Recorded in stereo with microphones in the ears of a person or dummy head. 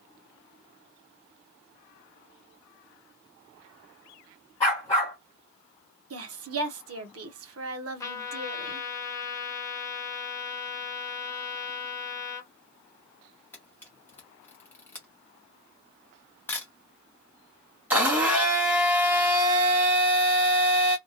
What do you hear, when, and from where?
4.6 s a dog barking: 15° left (ahead or behind), 1.5 m
6.1 s a woman speaking: 75° right (ahead or behind), 0.8 m
8.0 s a trumpet: 20° left (ahead or behind), 0.8 m
13.5 s a camera shutter: 10° left (ahead or behind), 0.6 m
17.9 s a blender: 10° right (ahead or behind), 0.6 m